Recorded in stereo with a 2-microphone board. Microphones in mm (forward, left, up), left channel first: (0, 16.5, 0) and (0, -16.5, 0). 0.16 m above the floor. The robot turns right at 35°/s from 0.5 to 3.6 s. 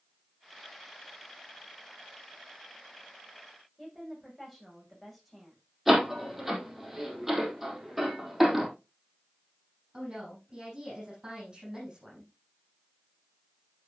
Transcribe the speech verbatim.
Give them the professional with the best chance. Oh no, the idea is a fine, tremendous one.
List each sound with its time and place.
3.8 s a woman speaking: 5° left (ahead or behind), 8 m
5.9 s a door slam: 5° right (ahead or behind), 4.5 m
9.9 s a woman speaking: 20° right (ahead or behind), 9 m